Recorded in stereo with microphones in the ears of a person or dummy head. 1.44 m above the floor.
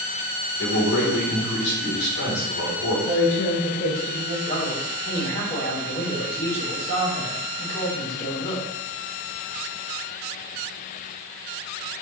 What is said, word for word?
It will greatly increase the expense of our portal. Go two hundred fifty Let's go. When you're halfway out the window, it's usually Saho. I told him to go look.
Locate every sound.
0.6 s a man speaking: 80° left, 4 m
3.1 s a woman speaking: 65° left (ahead or behind), 1.9 m
4.5 s a man speaking: 35° left (ahead or behind), 4 m